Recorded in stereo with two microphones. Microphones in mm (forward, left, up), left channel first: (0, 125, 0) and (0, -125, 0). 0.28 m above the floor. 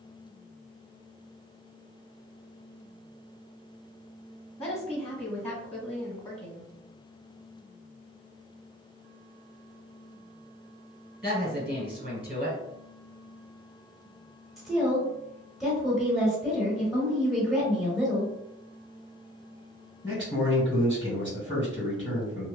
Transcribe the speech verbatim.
Let us be happy without quibbling and quirking. That has a dandy swing to it. Still, death will be less bitter if only you regret me a little. Next morning, Coonskin was the first to return from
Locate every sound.
4.6 s a woman speaking: 25° left (ahead or behind), 1.6 m
11.2 s a woman speaking: 30° right (ahead or behind), 1.5 m
14.6 s a woman speaking: centre (ahead or behind), 0.9 m
20.0 s a man speaking: 20° left (ahead or behind), 1.9 m